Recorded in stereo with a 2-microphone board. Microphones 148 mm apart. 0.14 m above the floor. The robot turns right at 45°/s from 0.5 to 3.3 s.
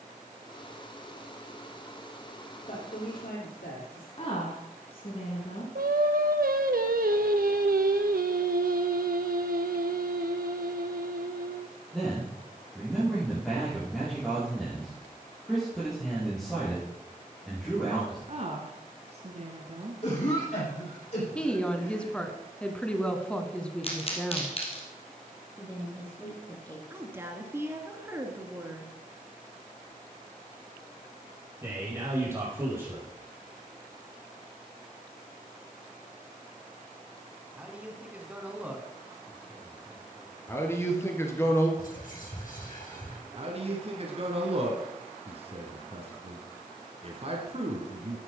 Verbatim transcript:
But do we try instead? Ah, Savannah. Then, remembering the bag of magic odds and ends, Chris put his hand inside it and drew out. Ah, Savannah. He, on his part, had pretty well fought his weakness down. I doubt if he ever heard the word. Hey, now you talk foolishly. How do you think it's gonna look? How do you think it's gonna look? How do you think it's gonna look? He said impressively. If I prove that you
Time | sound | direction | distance
2.7 | a woman speaking | 50° left (ahead or behind) | 4.5 m
4.2 | a woman speaking | 40° left (ahead or behind) | 2.5 m
5.8 | singing | 80° right | 0.9 m
11.9 | a man speaking | centre (ahead or behind) | 5 m
18.3 | a woman speaking | 45° right (ahead or behind) | 1.5 m
20.0 | a cough | 45° left (ahead or behind) | 5.5 m
21.4 | a woman speaking | 5° left (ahead or behind) | 1.3 m
23.8 | a pop | 40° left (ahead or behind) | 3 m
25.6 | a woman speaking | 15° left (ahead or behind) | 4 m
26.9 | a woman speaking | 15° right (ahead or behind) | 2.0 m
31.6 | a man speaking | 15° right (ahead or behind) | 5 m
37.6 | a man speaking | 10° right (ahead or behind) | 1.7 m
40.5 | a man speaking | 15° left (ahead or behind) | 2 m
41.8 | whispering | 65° left (ahead or behind) | 5 m
43.4 | a man speaking | 40° right (ahead or behind) | 2.5 m